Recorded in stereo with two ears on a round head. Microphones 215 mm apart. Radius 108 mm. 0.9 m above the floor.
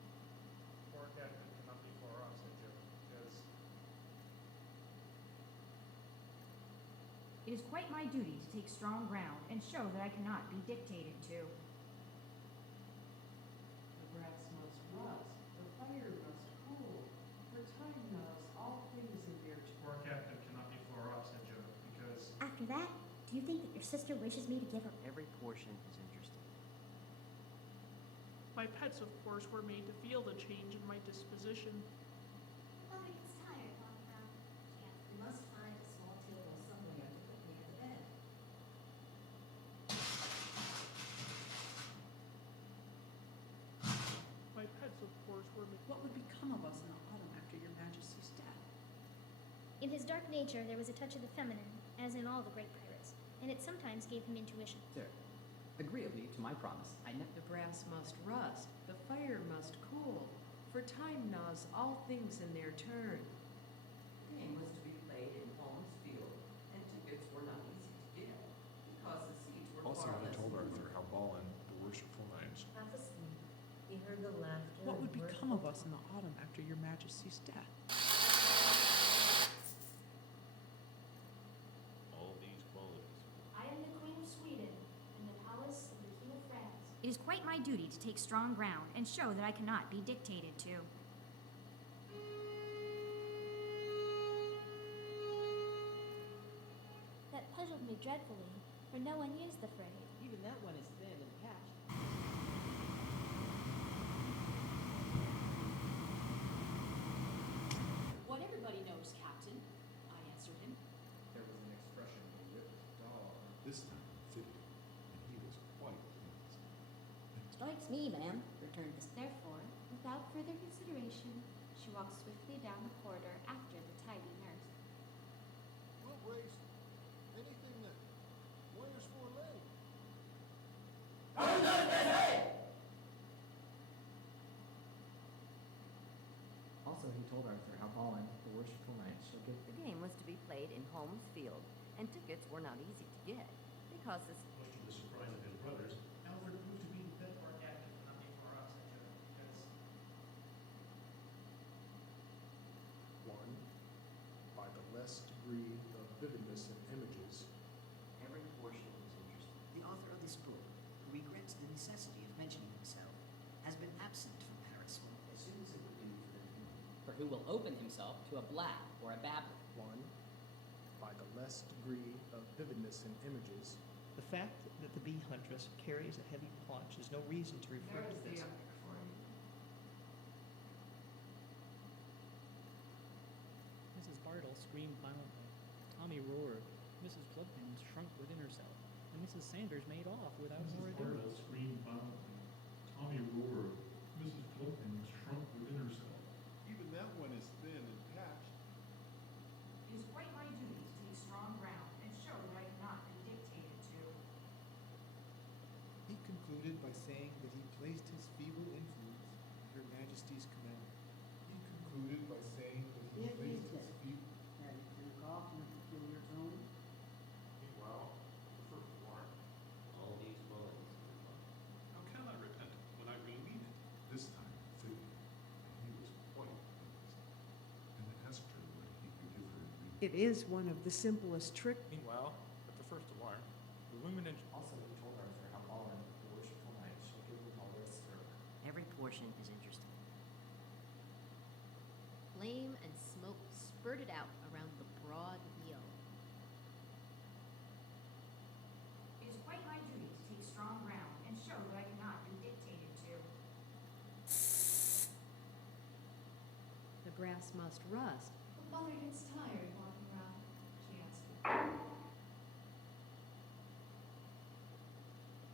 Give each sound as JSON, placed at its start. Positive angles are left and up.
{"t": 0.9, "sound": "a man speaking", "side_deg": -15, "distance_m": 3.5}
{"t": 7.5, "sound": "a woman speaking", "side_deg": -5, "distance_m": 1.0}
{"t": 14.0, "sound": "a woman speaking", "side_deg": -5, "distance_m": 5.5}
{"t": 19.8, "sound": "a man speaking", "side_deg": 5, "distance_m": 8.5}
{"t": 22.4, "sound": "a woman speaking", "side_deg": -10, "distance_m": 1.3}
{"t": 25.0, "sound": "a man speaking", "side_deg": -5, "distance_m": 0.7}
{"t": 28.6, "sound": "a woman speaking", "side_deg": 70, "distance_m": 1.0}
{"t": 32.8, "sound": "a woman speaking", "side_deg": -5, "distance_m": 8.0}
{"t": 35.1, "sound": "a woman speaking", "side_deg": 75, "distance_m": 2.5}
{"t": 39.9, "sound": "crumpling", "side_deg": 20, "distance_m": 6.0}
{"t": 44.5, "sound": "a woman speaking", "side_deg": 50, "distance_m": 0.5}
{"t": 45.9, "sound": "a woman speaking", "side_deg": 40, "distance_m": 2.0}
{"t": 49.8, "sound": "a woman speaking", "side_deg": 25, "distance_m": 0.8}
{"t": 54.9, "sound": "a man speaking", "side_deg": 10, "distance_m": 1.0}
{"t": 57.4, "sound": "a woman speaking", "side_deg": 50, "distance_m": 1.5}
{"t": 64.2, "sound": "a woman speaking", "side_deg": 55, "distance_m": 5.5}
{"t": 69.8, "sound": "a man speaking", "side_deg": 65, "distance_m": 1.4}
{"t": 72.7, "sound": "a woman speaking", "side_deg": 10, "distance_m": 4.0}
{"t": 74.8, "sound": "a woman speaking", "side_deg": 30, "distance_m": 0.6}
{"t": 77.9, "sound": "sawing", "side_deg": -20, "distance_m": 0.8}
{"t": 79.6, "sound": "a dropped coin", "side_deg": 70, "distance_m": 1.4}
{"t": 82.1, "sound": "a man speaking", "side_deg": 25, "distance_m": 1.1}
{"t": 83.5, "sound": "a woman speaking", "side_deg": -30, "distance_m": 4.5}
{"t": 87.0, "sound": "a woman speaking", "side_deg": -50, "distance_m": 0.6}
{"t": 92.1, "sound": "a violin", "side_deg": -5, "distance_m": 7.5}
{"t": 97.3, "sound": "a woman speaking", "side_deg": -20, "distance_m": 0.9}
{"t": 100.2, "sound": "a man speaking", "side_deg": 25, "distance_m": 0.9}
{"t": 101.9, "sound": "a hiss", "side_deg": 80, "distance_m": 3.0}
{"t": 108.2, "sound": "a woman speaking", "side_deg": -25, "distance_m": 2.0}
{"t": 111.3, "sound": "a man speaking", "side_deg": -45, "distance_m": 1.7}
{"t": 113.6, "sound": "a man speaking", "side_deg": -30, "distance_m": 1.6}
{"t": 117.5, "sound": "a woman speaking", "side_deg": -20, "distance_m": 1.3}
{"t": 119.2, "sound": "a woman speaking", "side_deg": 0, "distance_m": 1.4}
{"t": 126.0, "sound": "a man speaking", "side_deg": -20, "distance_m": 0.8}
{"t": 131.3, "sound": "a shout", "side_deg": -10, "distance_m": 6.5}
{"t": 136.8, "sound": "a man speaking", "side_deg": -60, "distance_m": 0.9}
{"t": 139.7, "sound": "a woman speaking", "side_deg": -5, "distance_m": 0.6}
{"t": 144.5, "sound": "a man speaking", "side_deg": 50, "distance_m": 4.5}
{"t": 147.4, "sound": "a man speaking", "side_deg": -65, "distance_m": 5.5}
{"t": 153.2, "sound": "a man speaking", "side_deg": 20, "distance_m": 1.9}
{"t": 158.2, "sound": "a man speaking", "side_deg": 5, "distance_m": 8.5}
{"t": 159.7, "sound": "a man speaking", "side_deg": -80, "distance_m": 1.5}
{"t": 165.3, "sound": "a man speaking", "side_deg": -5, "distance_m": 4.5}
{"t": 167.1, "sound": "a man speaking", "side_deg": -20, "distance_m": 1.0}
{"t": 169.8, "sound": "a man speaking", "side_deg": -15, "distance_m": 0.9}
{"t": 174.2, "sound": "a man speaking", "side_deg": 30, "distance_m": 0.7}
{"t": 177.8, "sound": "a woman speaking", "side_deg": 10, "distance_m": 8.0}
{"t": 183.9, "sound": "a man speaking", "side_deg": -40, "distance_m": 0.5}
{"t": 190.6, "sound": "a man speaking", "side_deg": 5, "distance_m": 8.5}
{"t": 196.7, "sound": "a man speaking", "side_deg": 40, "distance_m": 1.1}
{"t": 199.9, "sound": "a woman speaking", "side_deg": -5, "distance_m": 7.5}
{"t": 206.1, "sound": "a man speaking", "side_deg": 45, "distance_m": 1.0}
{"t": 211.5, "sound": "a man speaking", "side_deg": -10, "distance_m": 3.5}
{"t": 213.2, "sound": "a man speaking", "side_deg": 20, "distance_m": 1.6}
{"t": 217.6, "sound": "a man speaking", "side_deg": -5, "distance_m": 2.5}
{"t": 219.9, "sound": "a man speaking", "side_deg": 70, "distance_m": 2.0}
{"t": 221.9, "sound": "a man speaking", "side_deg": -50, "distance_m": 2.0}
{"t": 224.1, "sound": "a man speaking", "side_deg": 70, "distance_m": 4.0}
{"t": 230.0, "sound": "a woman speaking", "side_deg": 40, "distance_m": 0.6}
{"t": 231.9, "sound": "a man speaking", "side_deg": 30, "distance_m": 0.8}
{"t": 234.5, "sound": "a man speaking", "side_deg": 10, "distance_m": 5.0}
{"t": 238.6, "sound": "a man speaking", "side_deg": -60, "distance_m": 0.7}
{"t": 242.3, "sound": "a woman speaking", "side_deg": 5, "distance_m": 0.7}
{"t": 249.2, "sound": "a woman speaking", "side_deg": -5, "distance_m": 7.5}
{"t": 254.3, "sound": "a hiss", "side_deg": 45, "distance_m": 1.0}
{"t": 257.1, "sound": "a woman speaking", "side_deg": 45, "distance_m": 0.6}
{"t": 258.6, "sound": "a woman speaking", "side_deg": -30, "distance_m": 4.5}
{"t": 261.4, "sound": "a clunk", "side_deg": 0, "distance_m": 0.5}